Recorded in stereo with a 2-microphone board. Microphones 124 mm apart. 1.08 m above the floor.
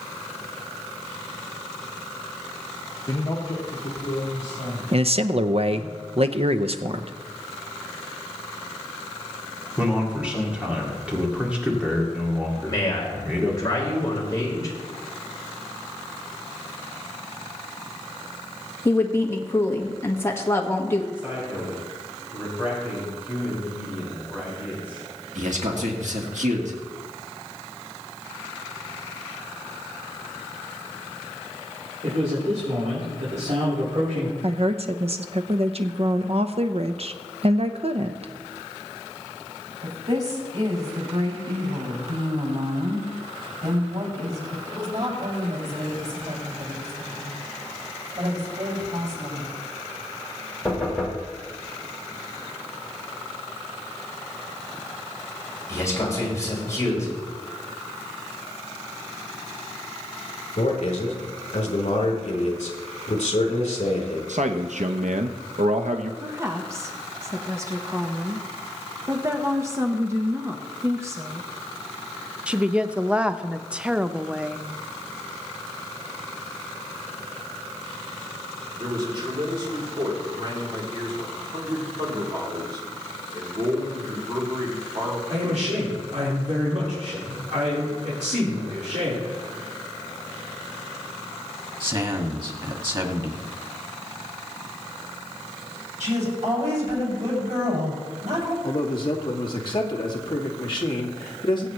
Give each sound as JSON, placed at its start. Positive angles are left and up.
{"t": 3.1, "sound": "a man speaking", "side_deg": 30, "distance_m": 1.1}
{"t": 4.9, "sound": "a man speaking", "side_deg": -55, "distance_m": 0.6}
{"t": 9.8, "sound": "a man speaking", "side_deg": -10, "distance_m": 2.0}
{"t": 12.7, "sound": "a man speaking", "side_deg": 30, "distance_m": 4.0}
{"t": 18.9, "sound": "a woman speaking", "side_deg": 20, "distance_m": 1.5}
{"t": 21.1, "sound": "a man speaking", "side_deg": -10, "distance_m": 6.0}
{"t": 25.4, "sound": "a man speaking", "side_deg": -80, "distance_m": 1.8}
{"t": 32.0, "sound": "a man speaking", "side_deg": -75, "distance_m": 5.0}
{"t": 34.4, "sound": "a woman speaking", "side_deg": -55, "distance_m": 0.7}
{"t": 39.8, "sound": "a woman speaking", "side_deg": -60, "distance_m": 5.5}
{"t": 44.7, "sound": "a woman speaking", "side_deg": -60, "distance_m": 6.0}
{"t": 50.6, "sound": "knocking", "side_deg": 0, "distance_m": 5.5}
{"t": 55.7, "sound": "a man speaking", "side_deg": 25, "distance_m": 5.5}
{"t": 60.6, "sound": "a man speaking", "side_deg": 65, "distance_m": 3.5}
{"t": 64.3, "sound": "a man speaking", "side_deg": -75, "distance_m": 0.6}
{"t": 66.2, "sound": "a woman speaking", "side_deg": -25, "distance_m": 1.0}
{"t": 72.5, "sound": "a woman speaking", "side_deg": -10, "distance_m": 0.6}
{"t": 78.8, "sound": "a man speaking", "side_deg": -40, "distance_m": 3.0}
{"t": 85.3, "sound": "a man speaking", "side_deg": -80, "distance_m": 4.5}
{"t": 91.8, "sound": "a man speaking", "side_deg": -40, "distance_m": 1.9}
{"t": 96.0, "sound": "a woman speaking", "side_deg": -75, "distance_m": 6.5}
{"t": 98.6, "sound": "a man speaking", "side_deg": 40, "distance_m": 2.0}